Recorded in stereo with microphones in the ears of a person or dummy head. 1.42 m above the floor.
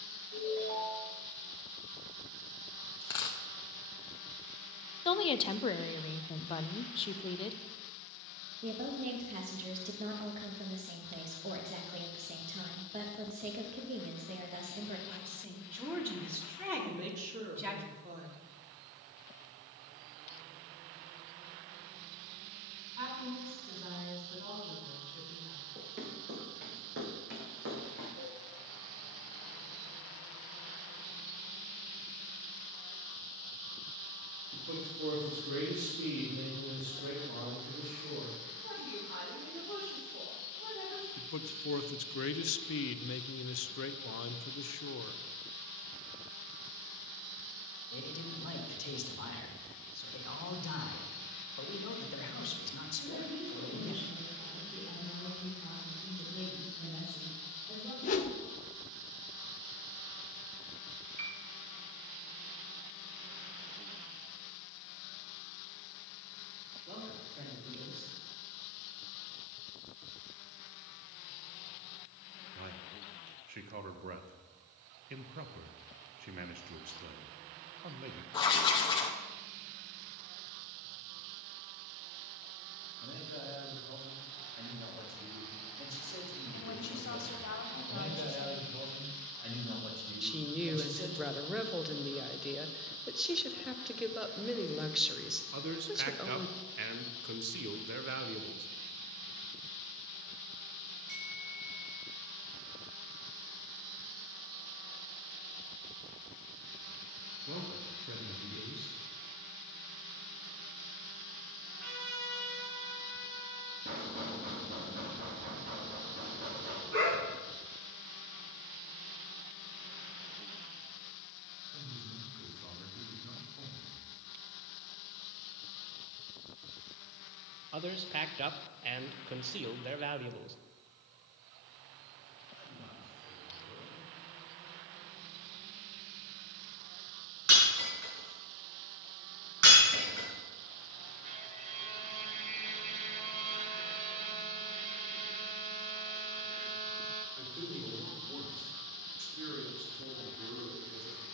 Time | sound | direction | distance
0.3 | a ringtone | 70° right (ahead or behind) | 4 m
3.0 | a dropped coin | 20° left (ahead or behind) | 0.7 m
5.0 | a woman speaking | 30° left (ahead or behind) | 0.5 m
8.6 | a woman speaking | 40° right (ahead or behind) | 1.4 m
15.1 | a woman speaking | 10° right (ahead or behind) | 2 m
16.8 | a woman speaking | 45° right (ahead or behind) | 2 m
23.0 | a woman speaking | 35° right (ahead or behind) | 5 m
25.8 | running footsteps | 45° right (ahead or behind) | 4 m
28.2 | a cowbell | 70° right (ahead or behind) | 2.5 m
34.5 | a man speaking | 70° right (ahead or behind) | 2 m
38.6 | a woman speaking | 55° right (ahead or behind) | 2.5 m
41.2 | a man speaking | 65° left (ahead or behind) | 0.7 m
47.9 | a man speaking | 80° left | 1.6 m
53.0 | a woman speaking | 30° right (ahead or behind) | 3.5 m
58.0 | a whoosh | 40° left (ahead or behind) | 0.7 m
61.2 | a piano | 40° right (ahead or behind) | 1.4 m
66.9 | a woman speaking | 30° right (ahead or behind) | 3.5 m
72.5 | a man speaking | 45° right (ahead or behind) | 0.8 m
78.3 | writing | 25° left (ahead or behind) | 0.9 m
83.0 | a man speaking | 70° right (ahead or behind) | 3 m
86.5 | a woman speaking | 65° left (ahead or behind) | 1.9 m
87.9 | a man speaking | 50° right (ahead or behind) | 3 m
90.2 | a woman speaking | centre (ahead or behind) | 0.8 m
95.5 | a man speaking | 60° right (ahead or behind) | 0.8 m
101.1 | a bell | 60° right (ahead or behind) | 3 m
107.5 | a woman speaking | 55° right (ahead or behind) | 1.3 m
111.7 | a trumpet | 65° right (ahead or behind) | 4 m
113.8 | knocking | 50° right (ahead or behind) | 1.7 m
116.9 | a dog barking | 65° right (ahead or behind) | 5.5 m
121.7 | a man speaking | 85° right | 3 m
127.7 | a man speaking | 40° right (ahead or behind) | 0.6 m
132.6 | a man speaking | 70° right (ahead or behind) | 5 m
137.5 | breaking glass | 65° right (ahead or behind) | 4.5 m
141.2 | a violin | 40° right (ahead or behind) | 0.7 m
147.3 | a man speaking | 25° right (ahead or behind) | 3 m
149.2 | a man speaking | 70° right (ahead or behind) | 2.5 m